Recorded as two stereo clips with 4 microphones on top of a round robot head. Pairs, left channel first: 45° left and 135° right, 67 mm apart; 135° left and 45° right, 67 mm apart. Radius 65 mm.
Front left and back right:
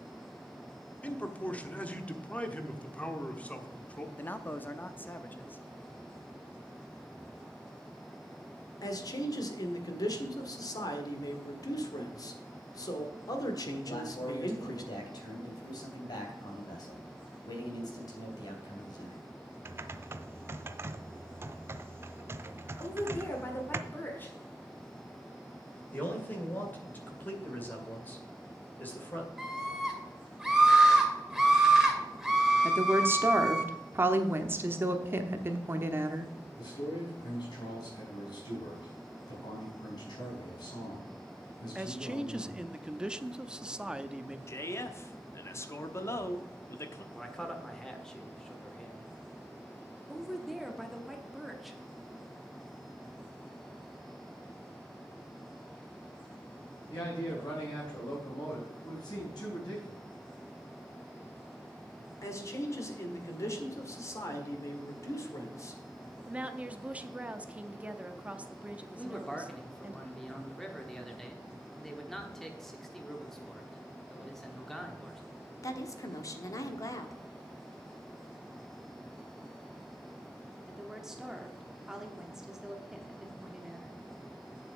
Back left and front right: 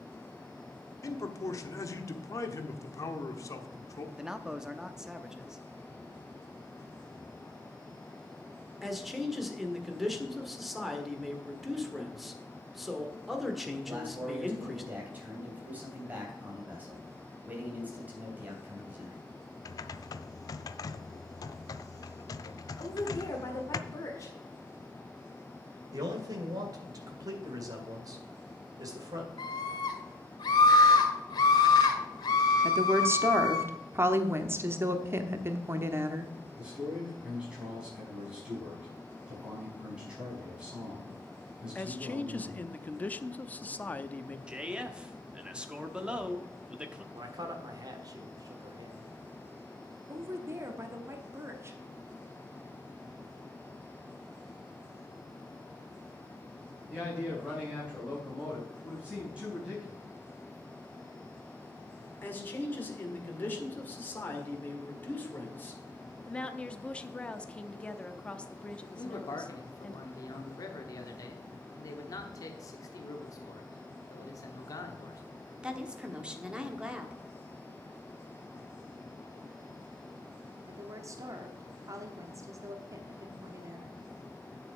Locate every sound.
1.0 s a man speaking: 110° left, 1.2 m
4.2 s a man speaking: 30° left, 0.7 m
8.8 s a man speaking: 45° left, 1.6 m
13.8 s a man speaking: 25° left, 3 m
19.6 s typing on a keyboard: 170° left, 0.5 m
22.8 s a woman speaking: 100° left, 1.7 m
25.9 s a man speaking: 20° right, 2.5 m
29.4 s a scream: 140° left, 2 m
32.6 s a woman speaking: 85° right, 1.0 m
36.6 s a man speaking: 35° left, 5.5 m
41.8 s a man speaking: 160° left, 0.6 m
44.5 s a man speaking: 25° left, 1.0 m
47.1 s a man speaking: 40° right, 1.5 m
50.1 s a woman speaking: 50° right, 1.3 m
56.9 s a man speaking: 30° left, 3 m
62.2 s a man speaking: 80° left, 1.9 m
66.3 s a woman speaking: 175° right, 0.9 m
69.0 s a man speaking: 125° left, 1.1 m
75.6 s a woman speaking: 30° left, 1.3 m
80.7 s a woman speaking: 55° right, 1.1 m